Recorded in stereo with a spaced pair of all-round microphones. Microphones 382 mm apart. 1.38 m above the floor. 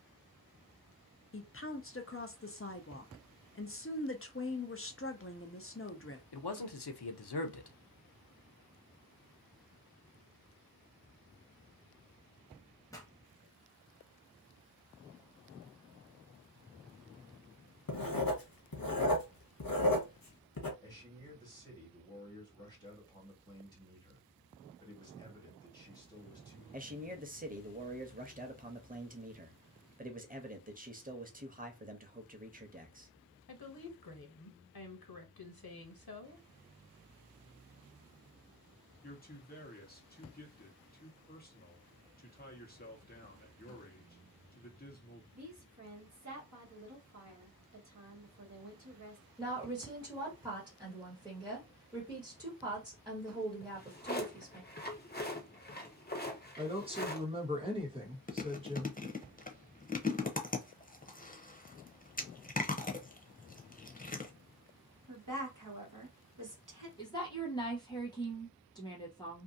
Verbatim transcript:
He pounced across the sidewalk, and soon the twain were struggling in the snowdrift. It wasn't as if he had deserved it. As she neared the city, the warriors rushed out upon the plain to meet her, but it was evident that she still was too... As she neared the city, the warriors rushed out upon the plain to meet her, but it was evident that she still was too high for them to hope to reach her decks. I believe, Graham, I am correct in saying so. You're too various, too gifted, too personal to tie yourself down at your age to the dismal... These friends sat by the little fire a time before they went to rest. Now return to one pot and one finger. Repeat two pots and the holding up of two of his fingers. I don't seem to remember anything, said Jim. Her back, however, was ten... Is that your knife, Harry King? Demanded Thong.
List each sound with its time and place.
1.3 s a woman speaking: 35° left (ahead or behind), 0.6 m
6.3 s a man speaking: 85° left, 0.6 m
12.9 s a pop: 10° left (ahead or behind), 0.8 m
17.9 s writing: 60° left (ahead or behind), 0.8 m
20.8 s a man speaking: 10° left (ahead or behind), 1.7 m
26.7 s a man speaking: 20° right (ahead or behind), 0.7 m
33.5 s a woman speaking: 70° left (ahead or behind), 0.7 m
39.0 s a man speaking: 25° left (ahead or behind), 1.1 m
45.3 s a woman speaking: 45° right (ahead or behind), 1.3 m
49.4 s a woman speaking: 5° right (ahead or behind), 1.4 m
53.6 s a drawer: 25° left (ahead or behind), 0.7 m
56.6 s a woman speaking: 15° right (ahead or behind), 1.3 m
58.3 s chewing: 20° left (ahead or behind), 0.5 m
65.1 s a woman speaking: 55° right (ahead or behind), 1.2 m
67.0 s a woman speaking: 10° left (ahead or behind), 0.9 m